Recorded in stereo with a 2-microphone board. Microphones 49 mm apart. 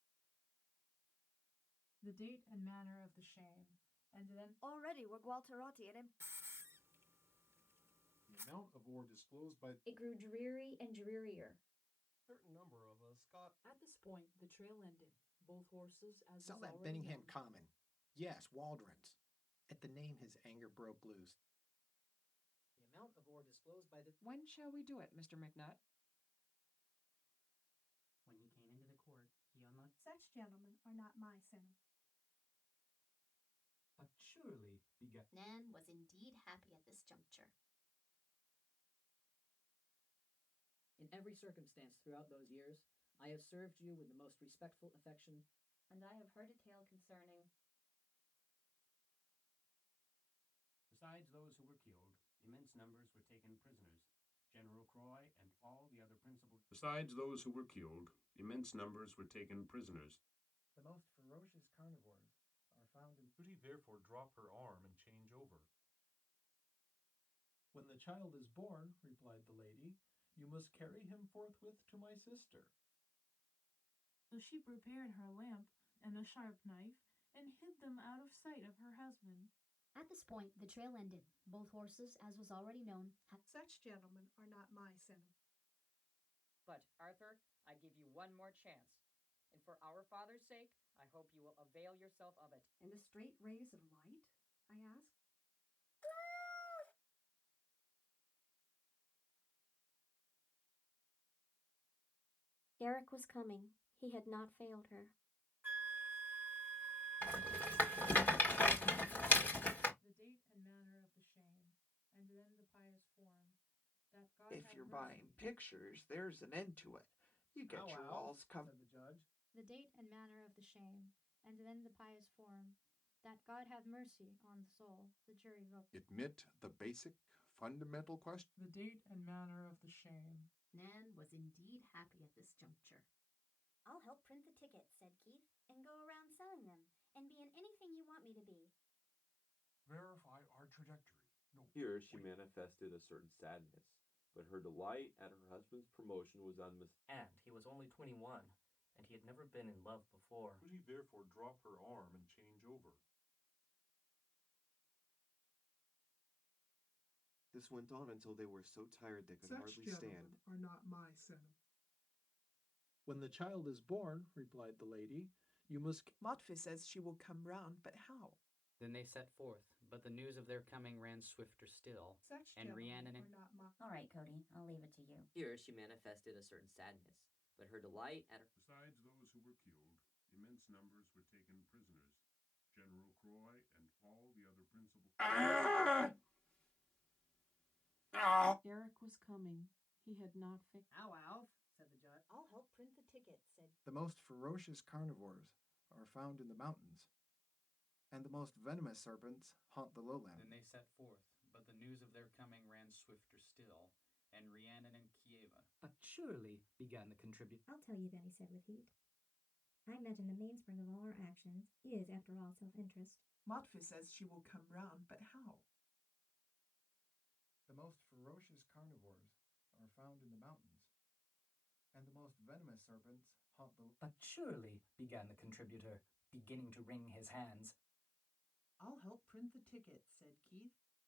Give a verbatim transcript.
The date and manner of the shame ended in already we're Gualterotti and in the amount of ore disclosed by it grew dreary and drearier. A certain number of us got at this point the trail ended. Both horses as sell that Benningham Common. Yes, Waldron's. At the name his anger broke loose. The amount of ore disclosed by the when shall we do it, Mister McNutt? When he came into the court, he unlocked such gentlemen are not my sin. But surely began. Nan was indeed happy at this juncture. In every circumstance throughout those years, I have served you with the most respectful affection, and I have heard a tale concerning. Besides those who were killed, immense numbers were taken prisoners. General Croy and all the other principal. Besides those who were killed, immense numbers were taken prisoners. The most ferocious carnivores are found in. Duty therefore drop her arm and change over. When the child is born, replied the lady, you must carry him forthwith to my sister. So she prepared her lamp and a sharp knife, and hid them out of sight of her husband. At this point, the trail ended. Both horses, as was already known, had... Such gentlemen are not my sin. But, Arthur, I give you one more chance. And for our father's sake, I hope you will avail yourself of it. In the straight rays of light? I asked. Eric was coming. He had not failed her. The date and manner of the shame, and then the pious form, that God if you're mercy. Buying pictures, there's an end to it. You get ow, your ow, walls covered. The judge. The date and manner of the shame, and then the pious form, that God have mercy on the soul. The jury vote. Admit the basic, fundamental question. The date and manner of the shame. Nan was indeed happy at this juncture. I'll help print the tickets, said Keith, and go around selling them, and be in anything you want me to be. Verify our trajectory. No. Here she wait. manifested a certain sadness, but her delight at her husband's promotion was unmistakable. And he was only twenty-one, and he had never been in love before. Could he therefore drop her arm and change over? This went on until they were so tired they could Such hardly stand. Are not my sin. When the child is born, replied the lady, you must... Motfi says she will come round, but how? Then they set forth, but the news of their coming ran swifter still. Such and Rhiannon and... Not my... All right, Cody, I'll leave it to you. Here she manifested a certain sadness, but her delight at her... Besides those who were killed, immense numbers were taken prisoners. General Croy and all the other principal... Ah! Ow. Eric was coming. He had not fixed... Ow, Alf, said the judge. I'll help print the ticket, said... The most ferocious carnivores are found in the mountains, and the most venomous serpents haunt the lowland. Then they set forth, but the news of their coming ran swifter still, and Rhiannon and Kieva. But surely, began the contribute... I'll tell you then, he said with heat. I imagine the mainspring of all our actions is, after all, self-interest. Motfi says she will come round, but how? The most ferocious carnivores are found in the mountains, and the most venomous serpents haunt the... But surely, began the contributor, beginning to wring his hands. I'll help print the ticket, said Keith.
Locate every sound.
2.0 s a woman speaking: 65° left (ahead or behind), 3 m; by 4.5 s 55° left (ahead or behind), 2 m
4.6 s a woman speaking: 30° left (ahead or behind), 0.7 m
6.2 s a hiss: 70° right (ahead or behind), 0.6 m
8.3 s a man speaking: 60° left (ahead or behind), 2.5 m
9.9 s a woman speaking: 5° right (ahead or behind), 1.2 m
12.3 s a man speaking: 5° right (ahead or behind), 1.1 m
13.6 s a woman speaking: 45° left (ahead or behind), 1.5 m
16.4 s a man speaking: 10° left (ahead or behind), 0.7 m
22.8 s a man speaking: 35° left (ahead or behind), 1.9 m
24.2 s a woman speaking: 20° left (ahead or behind), 0.8 m
28.3 s a man speaking: 60° left (ahead or behind), 4 m
30.0 s a woman speaking: 55° left (ahead or behind), 4 m
34.0 s a man speaking: 30° left (ahead or behind), 2.5 m
35.3 s a woman speaking: 10° left (ahead or behind), 1.7 m
41.0 s a man speaking: 30° left (ahead or behind), 1.2 m
45.9 s a woman speaking: 45° left (ahead or behind), 1.5 m
50.9 s a man speaking: 40° left (ahead or behind), 3 m
56.7 s a man speaking: 15° left (ahead or behind), 1.7 m
60.8 s a man speaking: 45° left (ahead or behind), 3 m
63.4 s a man speaking: 35° right (ahead or behind), 1.3 m
67.7 s a man speaking: 40° left (ahead or behind), 3 m
74.3 s a woman speaking: 55° left (ahead or behind), 3 m
80.0 s a woman speaking: 25° right (ahead or behind), 1.3 m
83.5 s a woman speaking: 15° left (ahead or behind), 1.8 m
86.7 s a woman speaking: 30° right (ahead or behind), 1.2 m
92.8 s a woman speaking: 30° left (ahead or behind), 1.4 m
96.0 s a cat meowing: 35° left (ahead or behind), 0.8 m
102.8 s a woman speaking: 40° left (ahead or behind), 0.9 m
105.6 s a flute: 50° right (ahead or behind), 0.9 m
107.2 s a rattle: 45° left (ahead or behind), 1.8 m
110.0 s a woman speaking: 45° left (ahead or behind), 4 m
114.5 s a woman speaking: 35° left (ahead or behind), 1.2 m
117.7 s a man speaking: 45° left (ahead or behind), 3 m
119.5 s a woman speaking: 15° right (ahead or behind), 1.0 m
125.9 s a man speaking: 15° left (ahead or behind), 0.7 m
128.6 s a woman speaking: 65° left (ahead or behind), 2.5 m
130.7 s a woman speaking: 55° left (ahead or behind), 3.5 m
133.8 s a woman speaking: 40° left (ahead or behind), 1.5 m
139.9 s a man speaking: 50° left (ahead or behind), 2.5 m
141.8 s a man speaking: 40° left (ahead or behind), 0.9 m
147.1 s a man speaking: 45° left (ahead or behind), 2 m
150.6 s a man speaking: 35° left (ahead or behind), 1.5 m
157.5 s a man speaking: 20° right (ahead or behind), 0.7 m
159.4 s a woman speaking: 65° left (ahead or behind), 4 m
163.1 s a man speaking: 20° right (ahead or behind), 0.7 m
166.2 s a woman speaking: 10° left (ahead or behind), 0.6 m
168.8 s a man speaking: 40° right (ahead or behind), 1.0 m
172.2 s a woman speaking: 40° left (ahead or behind), 3.5 m
173.8 s a woman speaking: 40° left (ahead or behind), 3 m
175.3 s a man speaking: centre (ahead or behind), 1.4 m
178.6 s a man speaking: 65° left (ahead or behind), 4.5 m
185.2 s a shout: 20° left (ahead or behind), 1.1 m
188.6 s a woman speaking: 30° right (ahead or behind), 1.3 m
190.9 s a man speaking: 50° left (ahead or behind), 3 m
192.3 s a woman speaking: 15° right (ahead or behind), 1.1 m
193.9 s a man speaking: 5° left (ahead or behind), 0.8 m
200.4 s a man speaking: 45° left (ahead or behind), 1.8 m
205.8 s a man speaking: 35° right (ahead or behind), 1.2 m
207.7 s a woman speaking: 45° left (ahead or behind), 4 m
213.5 s a woman speaking: 35° left (ahead or behind), 2.5 m
217.7 s a man speaking: 35° left (ahead or behind), 3 m
224.0 s a man speaking: 45° left (ahead or behind), 3 m
228.8 s a woman speaking: 30° left (ahead or behind), 2.5 m